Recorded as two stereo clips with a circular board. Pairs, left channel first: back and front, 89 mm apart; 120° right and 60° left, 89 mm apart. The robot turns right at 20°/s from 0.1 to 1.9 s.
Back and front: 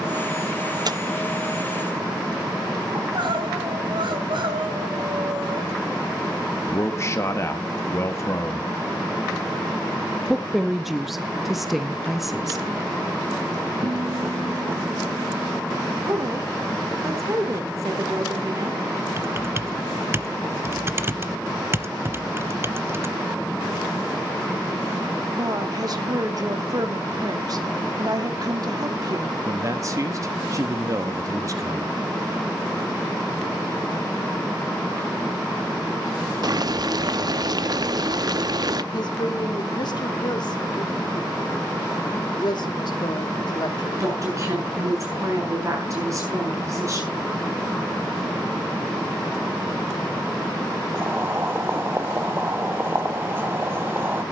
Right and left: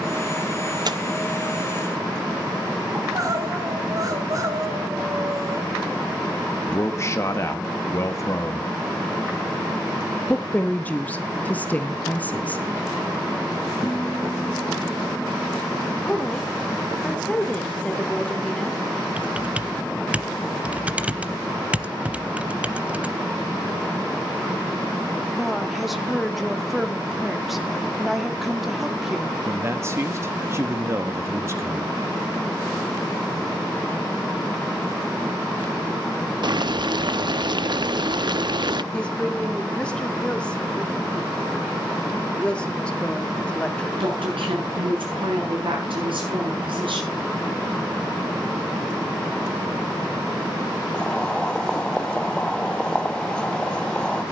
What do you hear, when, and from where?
0.8 s tearing paper: 30° left, 0.6 m; by 1.0 s 35° left, 0.6 m
3.0 s crying: 15° left, 2.5 m
6.7 s a man speaking: 150° right, 1.3 m
10.3 s a woman speaking: 85° right, 0.9 m
13.8 s a guitar: 15° right, 4 m
16.1 s a woman speaking: 45° right, 2.5 m
19.2 s typing on a keyboard: 5° left, 0.6 m
25.4 s a woman speaking: 30° right, 1.8 m
29.4 s a man speaking: 20° left, 1.4 m
36.4 s boiling: 35° left, 0.5 m
38.9 s a woman speaking: 165° left, 2 m
44.0 s a woman speaking: 50° left, 8 m
50.9 s boiling: 50° right, 1.2 m